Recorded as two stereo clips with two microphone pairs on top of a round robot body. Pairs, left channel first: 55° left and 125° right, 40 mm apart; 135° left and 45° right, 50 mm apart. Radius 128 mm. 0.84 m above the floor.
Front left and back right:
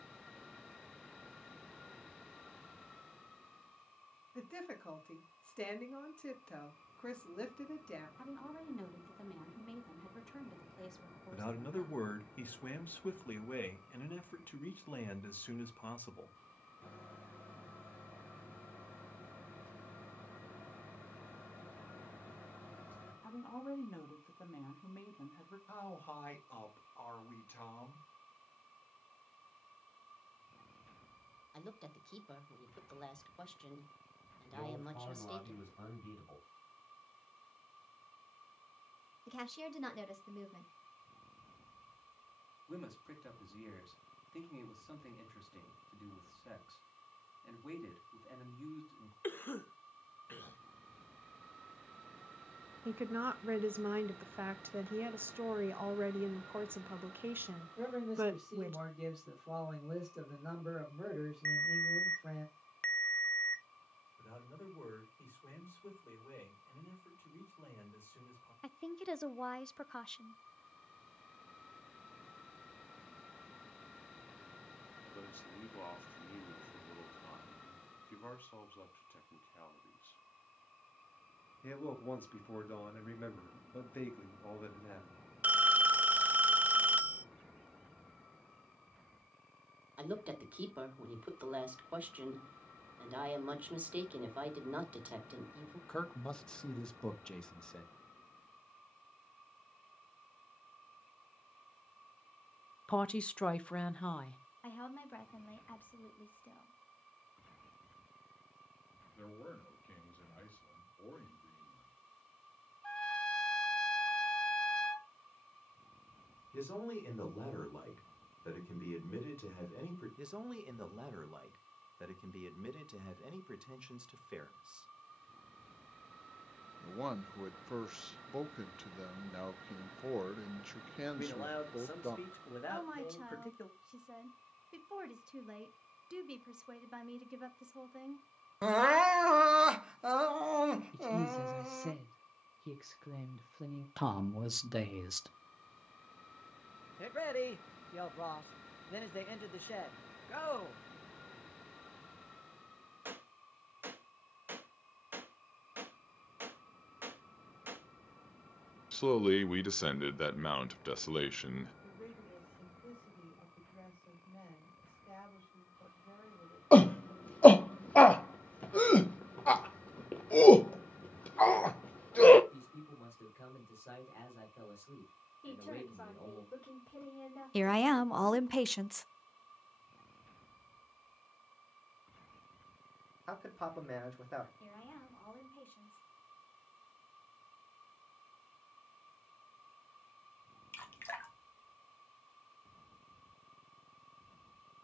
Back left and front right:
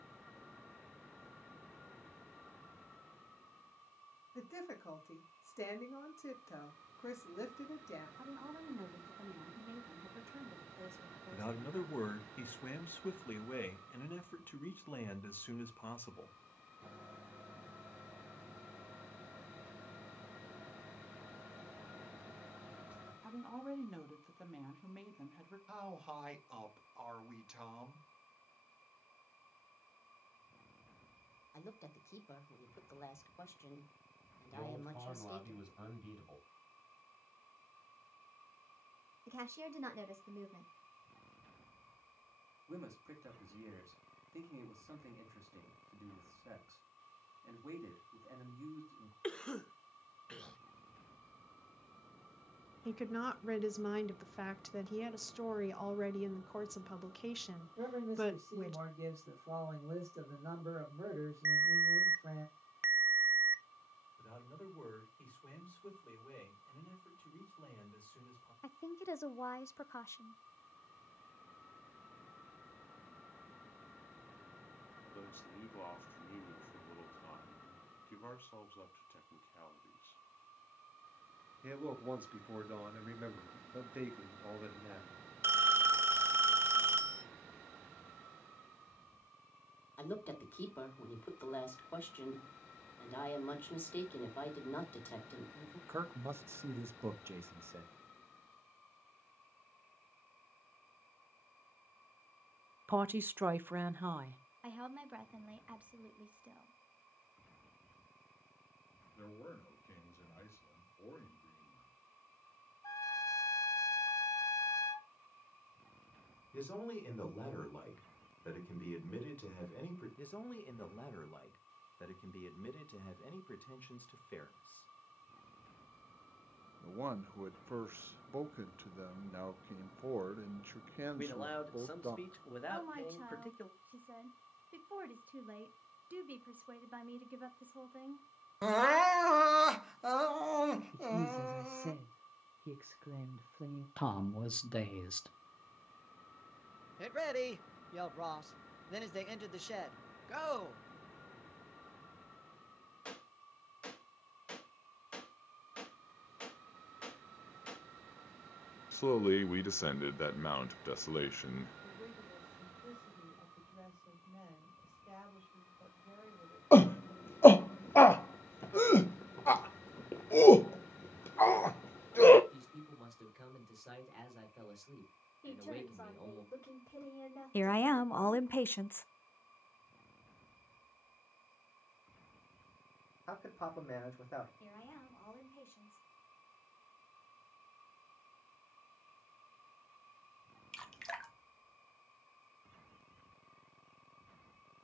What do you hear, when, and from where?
4.3 s a woman speaking: 120° left, 1.8 m
8.2 s a woman speaking: 25° right, 1.6 m
11.3 s a man speaking: 90° left, 1.2 m
16.8 s a microwave: 15° left, 2.5 m
23.2 s a woman speaking: 40° left, 1.8 m
25.7 s a man speaking: 30° left, 1.9 m
31.5 s a woman speaking: 130° left, 1.6 m
34.5 s a man speaking: 30° left, 5 m
39.3 s a woman speaking: 35° right, 1.7 m
42.7 s a man speaking: 35° right, 1.9 m
49.2 s a cough: 65° left, 1.0 m
52.9 s a woman speaking: 135° right, 0.8 m
57.8 s a man speaking: 40° right, 2.5 m
61.5 s a ringtone: 5° right, 0.6 m
64.2 s a man speaking: 75° left, 4 m
68.6 s a woman speaking: 130° left, 0.5 m
75.1 s a man speaking: 90° left, 1.8 m
81.6 s a man speaking: 15° left, 1.4 m
85.4 s a phone ringing: 80° right, 0.7 m
90.0 s a woman speaking: 175° right, 1.9 m
95.9 s a man speaking: 15° right, 1.0 m
102.9 s a woman speaking: 5° right, 0.8 m
104.6 s a woman speaking: 15° left, 1.1 m
109.2 s a man speaking: 105° left, 2.5 m
112.8 s a trumpet: 125° left, 1.1 m
116.5 s a man speaking: 80° left, 3 m
120.2 s a man speaking: 175° right, 1.2 m
126.8 s a man speaking: 55° right, 0.7 m
131.2 s a man speaking: 75° left, 1.3 m
132.7 s a woman speaking: 70° right, 1.2 m
138.6 s crying: 110° right, 0.6 m
140.9 s a woman speaking: 45° right, 0.8 m
144.0 s a man speaking: 175° left, 0.7 m
147.0 s a man speaking: 40° left, 0.6 m
153.1 s a gunshot: 155° right, 0.9 m
158.9 s a man speaking: 125° left, 0.6 m
161.8 s a woman speaking: 30° left, 4.5 m
166.7 s a shout: 100° left, 0.6 m
172.5 s a man speaking: 45° left, 3 m
175.4 s a woman speaking: 95° left, 3.5 m
177.5 s a woman speaking: 145° left, 0.5 m
183.3 s a man speaking: 140° left, 2 m
184.6 s a woman speaking: 90° left, 2.5 m
190.7 s dripping: 60° left, 1.5 m